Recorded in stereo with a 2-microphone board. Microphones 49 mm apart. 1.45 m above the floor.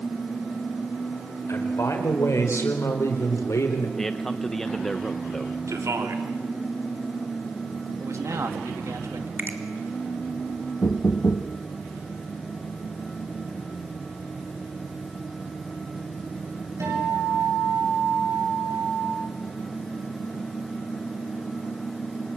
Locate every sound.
1.5 s a man speaking: 65° left (ahead or behind), 5 m; by 3.9 s 75° left (ahead or behind), 4 m
4.0 s a man speaking: 5° left (ahead or behind), 0.8 m
5.7 s a man speaking: 90° right, 3.5 m
8.0 s a man speaking: 80° right, 2.5 m
9.4 s a finger snap: 45° right (ahead or behind), 2.5 m
10.8 s knocking: 55° left (ahead or behind), 1.5 m
16.8 s a guitar: 80° right, 10 m